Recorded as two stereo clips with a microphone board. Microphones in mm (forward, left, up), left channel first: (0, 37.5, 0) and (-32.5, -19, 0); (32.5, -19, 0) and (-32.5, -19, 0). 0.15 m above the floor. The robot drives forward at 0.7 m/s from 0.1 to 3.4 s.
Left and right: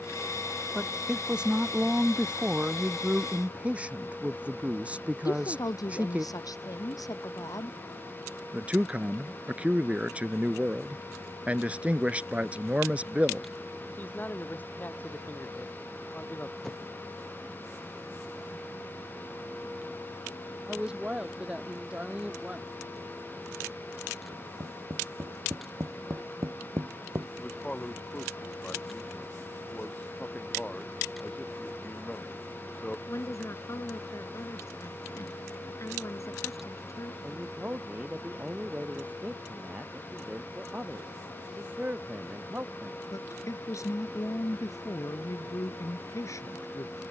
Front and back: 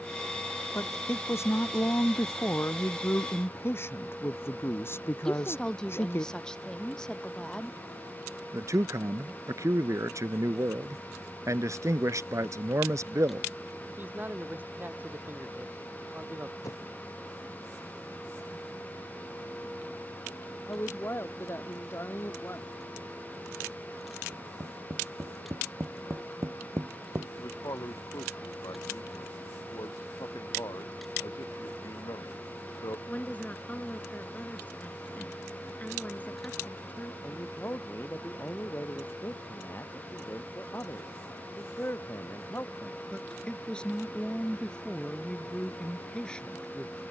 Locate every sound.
0.7 s a woman speaking: 40° right; by 6.2 s 50° right
5.2 s a woman speaking: 80° left
8.5 s a man speaking: 175° left
13.9 s a man speaking: 120° left
16.6 s a whoosh: 20° right
20.7 s a woman speaking: 45° right
24.3 s tapping: 145° right
27.4 s a man speaking: 10° right
33.1 s a woman speaking: 60° left
37.2 s a man speaking: 55° right
43.1 s a woman speaking: 75° left